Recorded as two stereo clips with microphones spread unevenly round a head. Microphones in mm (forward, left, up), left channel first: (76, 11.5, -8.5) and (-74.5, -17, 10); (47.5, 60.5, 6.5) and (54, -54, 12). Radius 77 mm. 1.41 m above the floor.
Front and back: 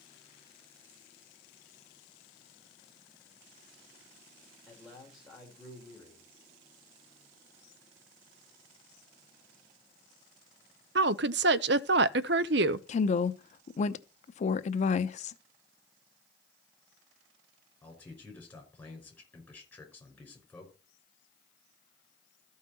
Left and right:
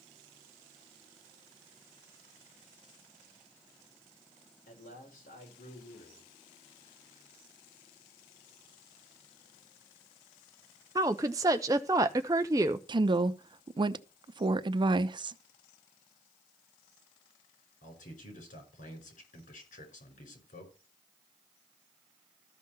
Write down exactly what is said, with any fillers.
At last I grew weary. How could such a thought occur to you? Kendall went for advice. I'll teach you to stop playing such impish tricks on decent folk.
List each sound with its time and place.
4.7 s a man speaking: 105° left, 4 m
10.9 s a woman speaking: 155° right, 0.6 m
12.9 s a woman speaking: 40° right, 0.8 m
17.8 s a man speaking: 95° left, 5 m